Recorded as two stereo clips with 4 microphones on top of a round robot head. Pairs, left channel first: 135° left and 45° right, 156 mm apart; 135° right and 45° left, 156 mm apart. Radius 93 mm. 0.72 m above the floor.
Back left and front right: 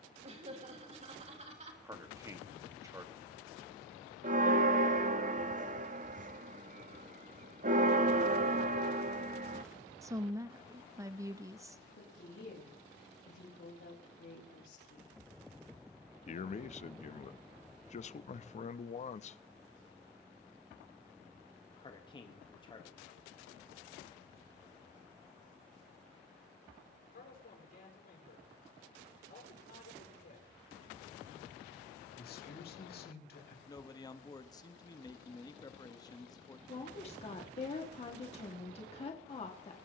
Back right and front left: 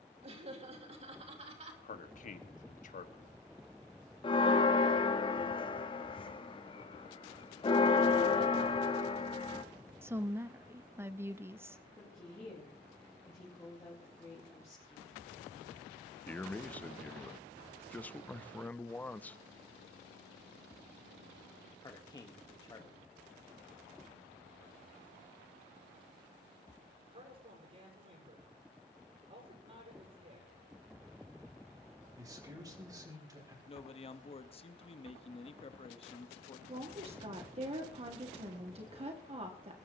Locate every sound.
0.2 s laughter: straight ahead, 3 m
1.8 s a man speaking: 115° right, 1.6 m
4.2 s a bell: 80° right, 1.1 m
10.0 s a woman speaking: 5° right, 0.6 m
12.0 s a woman speaking: 155° left, 4.5 m
16.3 s a man speaking: 150° left, 0.7 m
21.8 s a man speaking: 175° left, 1.2 m
27.1 s a man speaking: 100° left, 8 m
32.2 s a man speaking: 115° left, 3.5 m
33.7 s a man speaking: 170° right, 1.2 m
36.7 s a woman speaking: 90° left, 1.8 m